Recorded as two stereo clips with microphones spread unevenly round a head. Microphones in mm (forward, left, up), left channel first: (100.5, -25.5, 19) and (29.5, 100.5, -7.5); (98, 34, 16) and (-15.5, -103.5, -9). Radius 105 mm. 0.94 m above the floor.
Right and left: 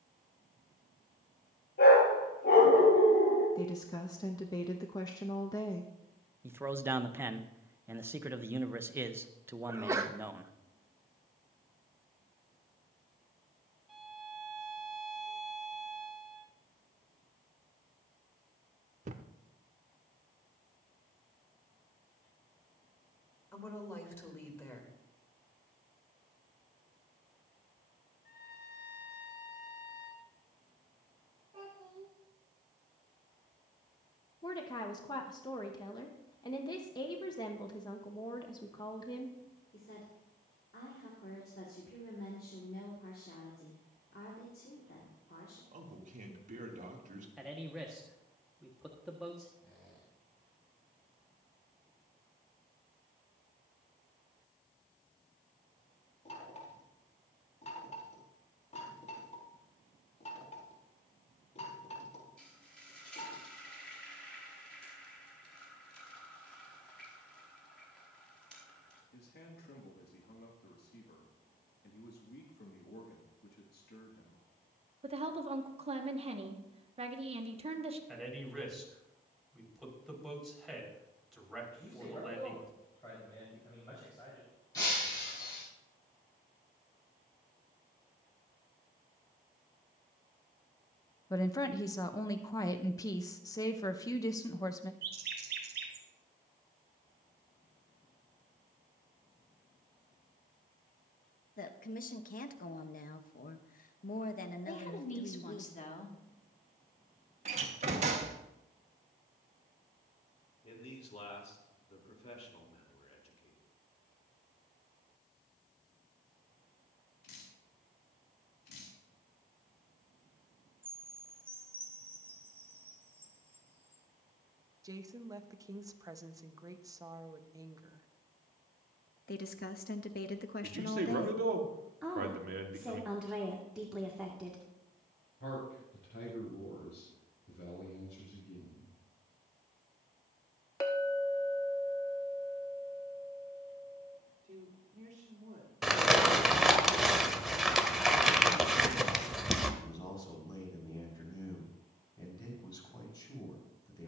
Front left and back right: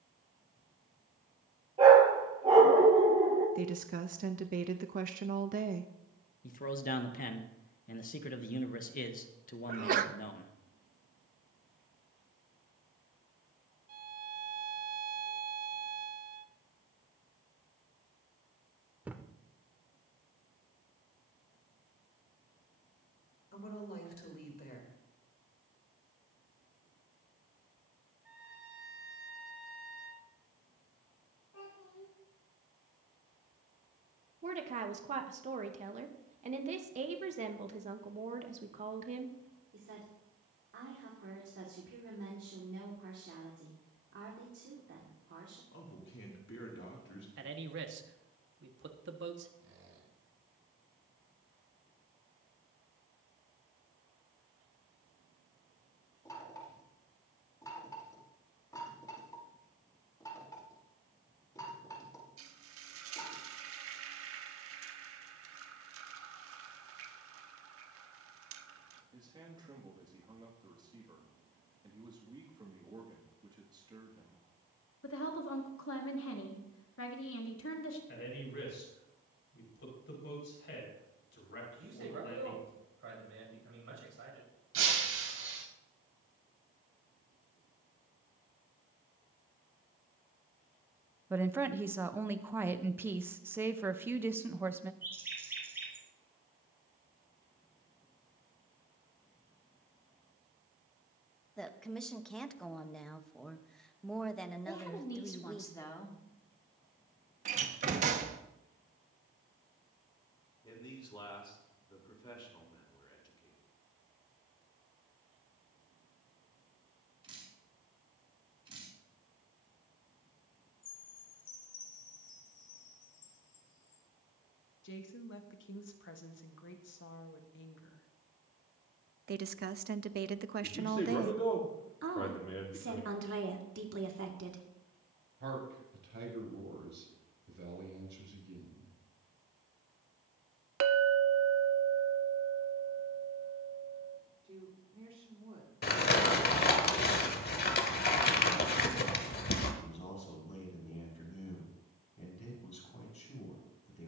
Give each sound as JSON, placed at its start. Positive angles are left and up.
{"t": 1.8, "sound": "a dog barking", "azimuth_deg": -70, "distance_m": 5.5}
{"t": 3.5, "sound": "a woman speaking", "azimuth_deg": -135, "distance_m": 0.6}
{"t": 6.4, "sound": "a man speaking", "azimuth_deg": 70, "distance_m": 0.8}
{"t": 9.7, "sound": "a sneeze", "azimuth_deg": -170, "distance_m": 0.5}
{"t": 13.9, "sound": "a violin", "azimuth_deg": -155, "distance_m": 0.5}
{"t": 19.1, "sound": "a thud", "azimuth_deg": 140, "distance_m": 0.6}
{"t": 23.5, "sound": "a woman speaking", "azimuth_deg": 15, "distance_m": 3.5}
{"t": 28.2, "sound": "a trumpet", "azimuth_deg": -50, "distance_m": 4.5}
{"t": 31.5, "sound": "a child speaking", "azimuth_deg": 65, "distance_m": 7.0}
{"t": 34.4, "sound": "a woman speaking", "azimuth_deg": -130, "distance_m": 0.9}
{"t": 39.7, "sound": "a woman speaking", "azimuth_deg": -110, "distance_m": 2.0}
{"t": 45.7, "sound": "a man speaking", "azimuth_deg": 95, "distance_m": 2.5}
{"t": 47.4, "sound": "a man speaking", "azimuth_deg": -155, "distance_m": 1.4}
{"t": 49.6, "sound": "a squeak", "azimuth_deg": -145, "distance_m": 5.5}
{"t": 56.2, "sound": "knocking", "azimuth_deg": -20, "distance_m": 5.0}
{"t": 62.4, "sound": "frying", "azimuth_deg": -145, "distance_m": 1.0}
{"t": 69.1, "sound": "a man speaking", "azimuth_deg": -70, "distance_m": 2.0}
{"t": 75.0, "sound": "a woman speaking", "azimuth_deg": 80, "distance_m": 1.7}
{"t": 78.1, "sound": "a man speaking", "azimuth_deg": 30, "distance_m": 5.0}
{"t": 81.7, "sound": "a man speaking", "azimuth_deg": -135, "distance_m": 4.5}
{"t": 84.7, "sound": "breaking glass", "azimuth_deg": -135, "distance_m": 4.0}
{"t": 91.3, "sound": "a woman speaking", "azimuth_deg": -115, "distance_m": 0.7}
{"t": 95.0, "sound": "a bird", "azimuth_deg": 145, "distance_m": 1.8}
{"t": 101.6, "sound": "a woman speaking", "azimuth_deg": -40, "distance_m": 1.0}
{"t": 104.7, "sound": "a woman speaking", "azimuth_deg": -25, "distance_m": 2.0}
{"t": 107.5, "sound": "a door slam", "azimuth_deg": 175, "distance_m": 0.7}
{"t": 110.6, "sound": "a man speaking", "azimuth_deg": -15, "distance_m": 3.5}
{"t": 117.2, "sound": "dripping", "azimuth_deg": -65, "distance_m": 4.0}
{"t": 120.8, "sound": "a chime", "azimuth_deg": 40, "distance_m": 1.7}
{"t": 124.8, "sound": "a woman speaking", "azimuth_deg": 65, "distance_m": 1.1}
{"t": 129.3, "sound": "a woman speaking", "azimuth_deg": -105, "distance_m": 0.7}
{"t": 130.6, "sound": "a man speaking", "azimuth_deg": 120, "distance_m": 1.7}
{"t": 132.0, "sound": "a woman speaking", "azimuth_deg": -155, "distance_m": 1.9}
{"t": 135.4, "sound": "a man speaking", "azimuth_deg": -105, "distance_m": 6.5}
{"t": 140.8, "sound": "a clink", "azimuth_deg": -135, "distance_m": 0.7}
{"t": 144.4, "sound": "a woman speaking", "azimuth_deg": 170, "distance_m": 3.0}
{"t": 145.8, "sound": "crumpling", "azimuth_deg": 25, "distance_m": 1.4}
{"t": 149.8, "sound": "a man speaking", "azimuth_deg": 0, "distance_m": 6.5}